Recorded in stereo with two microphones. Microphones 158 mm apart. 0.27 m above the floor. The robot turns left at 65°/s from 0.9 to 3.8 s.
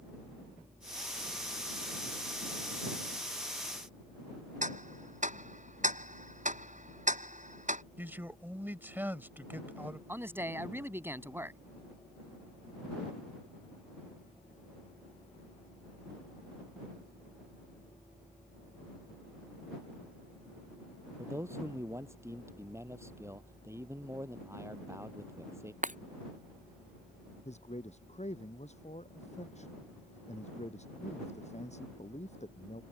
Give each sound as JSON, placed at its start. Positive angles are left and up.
{"t": 4.6, "sound": "ticking", "side_deg": -55}
{"t": 8.0, "sound": "a man speaking", "side_deg": -15}
{"t": 10.1, "sound": "a man speaking", "side_deg": -15}
{"t": 21.2, "sound": "a man speaking", "side_deg": -15}
{"t": 25.8, "sound": "breaking glass", "side_deg": -55}
{"t": 27.4, "sound": "a man speaking", "side_deg": 50}